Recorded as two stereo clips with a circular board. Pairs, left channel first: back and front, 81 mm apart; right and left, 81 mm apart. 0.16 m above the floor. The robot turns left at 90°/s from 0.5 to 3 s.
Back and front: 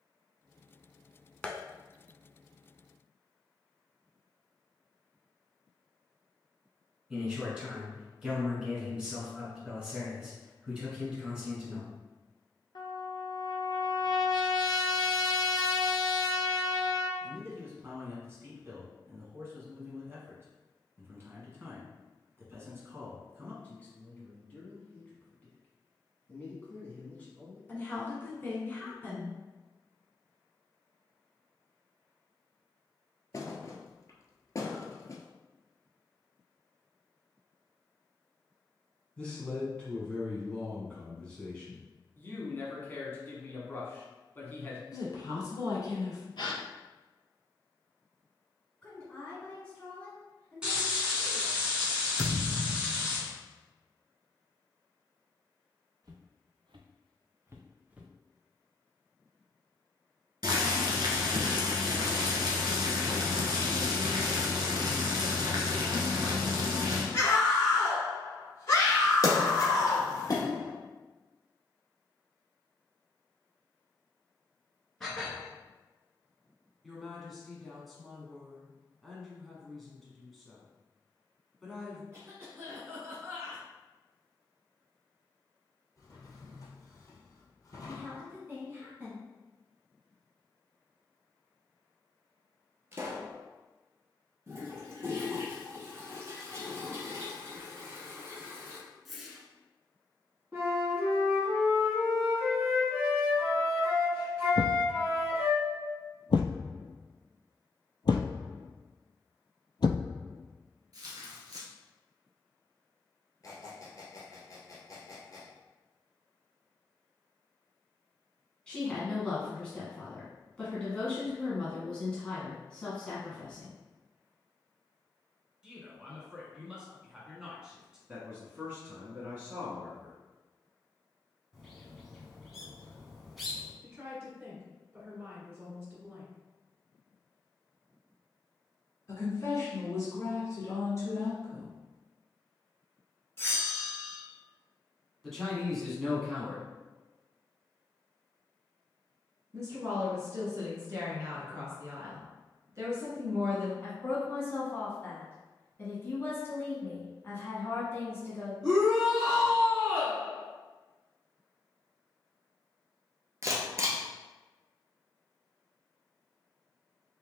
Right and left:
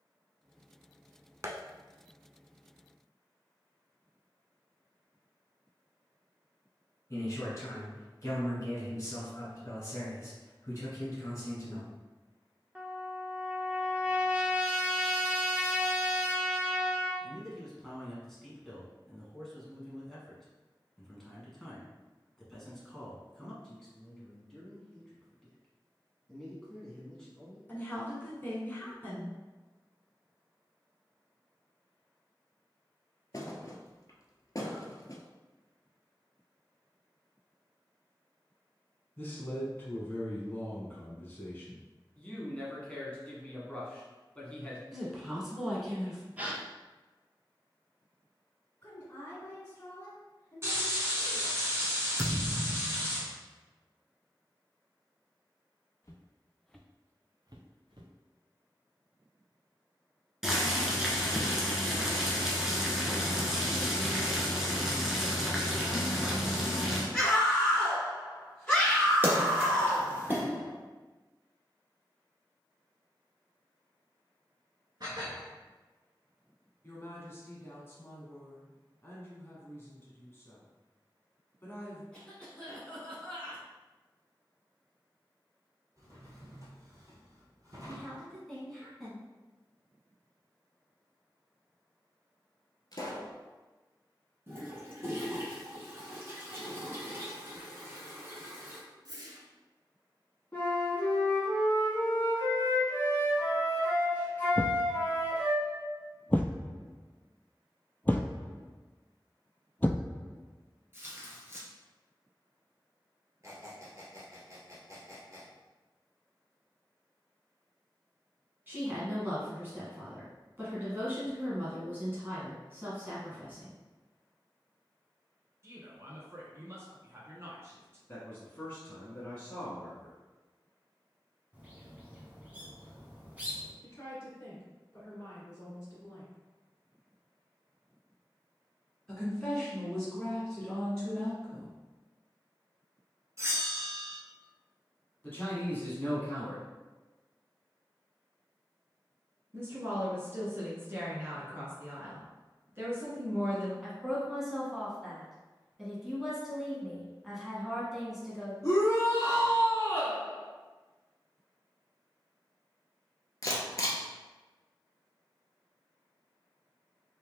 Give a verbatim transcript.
In a short time, Gelimer gave himself up to Belisarius, who took him to Constantinople. I knew that he was plowing up the steep hill, and the horse was moving with effort. And from time to time, the peasants called, "Come up to me." During the interview, Dick, it made it clear to him that she only... And how did the thing happen? This led to a very long conversation. You never cared to give me a brush, but he has... Is it possible I can have... Couldn't I buy a straw and then... Your Majesty doubts my word, and you have reason to do so. But I've... How did the thing happen? She had no love for her stepfather, but her devotion to her mother was entire, self-sacrificing. Gino, I'm afraid you must let me have your night shift. That was the first time that I saw Margaret. She tried to think, but her mind was almost a blank. A confessional was grafted onto an alcove. The Chinese is no coward. Mister Waller was still sitting staring out across the aisle. There was something more than... I've broke myself off that. But if you was to leave me, I've had hard things to go...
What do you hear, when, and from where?
1.4 s tapping: 115° left, 0.5 m; by 1.6 s 105° left, 0.5 m
7.1 s a man speaking: 70° right, 1.9 m
12.8 s a trumpet: 165° left, 0.6 m
17.2 s a man speaking: 5° right, 1.2 m
23.6 s a man speaking: 160° right, 1.1 m
27.7 s a woman speaking: 135° right, 1.3 m
33.3 s a thud: 135° right, 0.7 m
39.2 s a man speaking: 125° right, 1.6 m
42.2 s a man speaking: 150° right, 1.2 m
44.9 s a woman speaking: straight behind, 1.6 m
46.4 s a gasp: 160° left, 0.7 m
48.8 s a woman speaking: 115° right, 1.2 m
50.6 s frying: 70° left, 1.8 m
52.2 s a thud: 40° left, 0.8 m
56.0 s footsteps: 40° right, 1.1 m; by 58.1 s 80° left, 1.2 m
60.4 s boiling: 5° left, 1.0 m
67.1 s a scream: 160° right, 1.7 m
69.2 s a splash: 150° left, 1.5 m
75.0 s dishes clattering: 100° left, 1.7 m
76.8 s a woman speaking: 90° right, 1.2 m
82.1 s a cough: 20° right, 1.2 m
86.0 s a drawer: 135° left, 1.4 m
87.8 s a woman speaking: 10° right, 1.1 m
92.9 s a pop: 55° right, 0.9 m
94.5 s a toilet flushing: 40° left, 1.6 m
99.0 s a whoosh: 90° left, 0.9 m
100.5 s a flute: 40° right, 1.6 m
104.6 s a thud: 160° right, 0.6 m
110.9 s tearing paper: 30° left, 1.2 m
113.4 s a squeak: 135° left, 1.5 m
118.7 s a woman speaking: 120° left, 1.1 m
125.6 s a man speaking: 75° left, 1.3 m
128.1 s a man speaking: 45° right, 1.2 m
131.5 s a bird: 90° left, 1.2 m
133.8 s a woman speaking: 50° right, 1.9 m
139.1 s a woman speaking: 170° right, 1.5 m
143.4 s a bell: 130° left, 1.2 m
145.2 s a man speaking: 100° right, 1.3 m
149.5 s a woman speaking: 40° left, 1.7 m
153.8 s a woman speaking: 175° left, 1.3 m
158.6 s a shout: 75° right, 1.2 m
163.4 s a camera shutter: 50° right, 1.0 m